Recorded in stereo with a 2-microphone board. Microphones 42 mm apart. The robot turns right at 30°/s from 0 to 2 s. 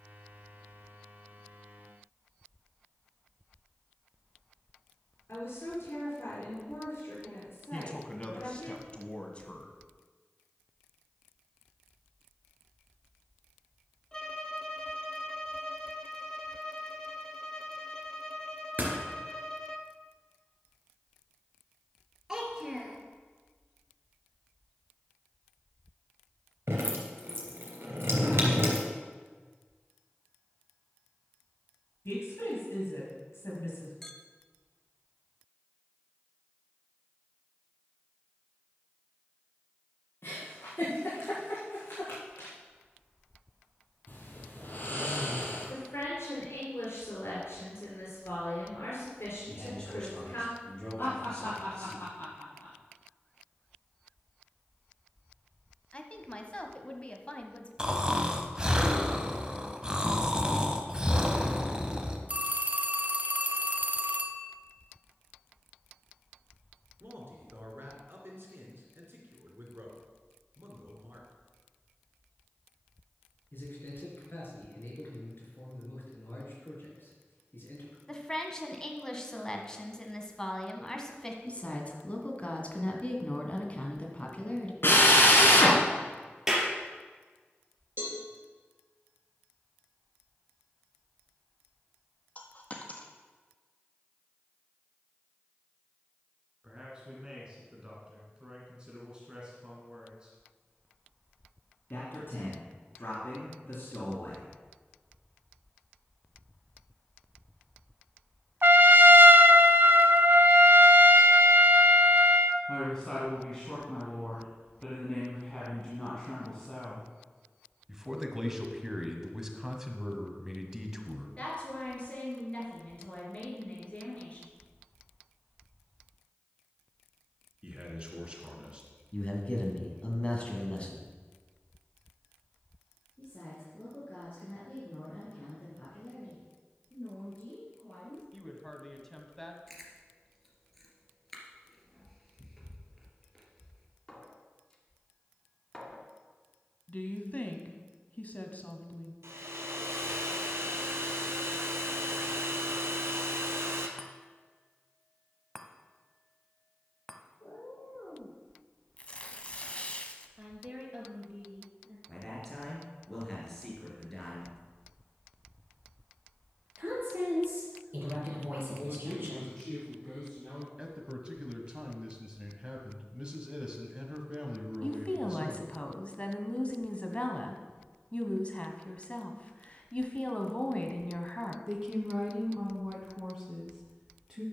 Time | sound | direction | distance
5.3 | a woman speaking | 70° left (ahead or behind) | 4 m
7.7 | a man speaking | 25° left (ahead or behind) | 1.5 m
14.1 | a violin | 15° left (ahead or behind) | 0.9 m
18.8 | a door slam | 40° right (ahead or behind) | 2.5 m
22.3 | a child speaking | 15° right (ahead or behind) | 3 m
26.7 | dripping | 70° right (ahead or behind) | 3 m
32.0 | a woman speaking | 75° left (ahead or behind) | 5 m
34.0 | a clink | 5° left (ahead or behind) | 1.0 m
40.2 | a giggle | 60° left (ahead or behind) | 5 m
44.1 | snoring | 45° left (ahead or behind) | 2.5 m
45.7 | a woman speaking | 70° left (ahead or behind) | 3.5 m
49.5 | a man speaking | 20° left (ahead or behind) | 5.5 m
51.0 | laughter | 55° left (ahead or behind) | 6 m
55.9 | a woman speaking | 25° left (ahead or behind) | 1.1 m
57.8 | snoring | 20° right (ahead or behind) | 1.1 m
62.3 | a phone ringing | 35° right (ahead or behind) | 0.9 m
67.0 | a man speaking | 60° right (ahead or behind) | 3 m
73.5 | a man speaking | 55° left (ahead or behind) | 4 m
78.1 | a woman speaking | 15° left (ahead or behind) | 1.5 m
81.4 | a woman speaking | 30° left (ahead or behind) | 1.8 m
84.8 | a drill | 60° left (ahead or behind) | 2.5 m
86.5 | a clap | 10° right (ahead or behind) | 3.5 m
88.0 | a cowbell | 50° right (ahead or behind) | 3.5 m
92.3 | a dropped coin | 35° left (ahead or behind) | 1.5 m
96.6 | a man speaking | 20° right (ahead or behind) | 2.0 m
101.9 | a man speaking | 55° left (ahead or behind) | 2.5 m
108.6 | a trumpet | 55° right (ahead or behind) | 0.5 m
112.7 | a woman speaking | 15° left (ahead or behind) | 2.5 m
117.9 | a man speaking | 10° right (ahead or behind) | 1.4 m
121.4 | a woman speaking | 30° left (ahead or behind) | 4 m
127.6 | a man speaking | 30° right (ahead or behind) | 2.5 m
129.1 | a man speaking | 30° left (ahead or behind) | 1.8 m
133.2 | a woman speaking | 35° left (ahead or behind) | 3.5 m
136.9 | a woman speaking | 30° left (ahead or behind) | 4.5 m
138.3 | a woman speaking | 5° left (ahead or behind) | 1.4 m
139.7 | chewing | 5° left (ahead or behind) | 2 m
144.1 | a clink | 15° left (ahead or behind) | 1.9 m
146.9 | a woman speaking | 35° left (ahead or behind) | 1.2 m
149.2 | a hair dryer | 85° right | 1.2 m
154.0 | a chime | 5° left (ahead or behind) | 0.9 m
157.4 | a cat meowing | 75° left (ahead or behind) | 3.5 m
159.0 | tearing paper | 30° left (ahead or behind) | 1.0 m
160.4 | a woman speaking | 50° right (ahead or behind) | 2.5 m
162.1 | a man speaking | 10° left (ahead or behind) | 3.5 m
166.8 | a woman speaking | 45° right (ahead or behind) | 4 m
168.7 | a man speaking | 25° left (ahead or behind) | 4.5 m
170.8 | a man speaking | 20° right (ahead or behind) | 1.2 m
174.8 | a woman speaking | 30° left (ahead or behind) | 1.3 m
181.7 | a woman speaking | 20° right (ahead or behind) | 1.4 m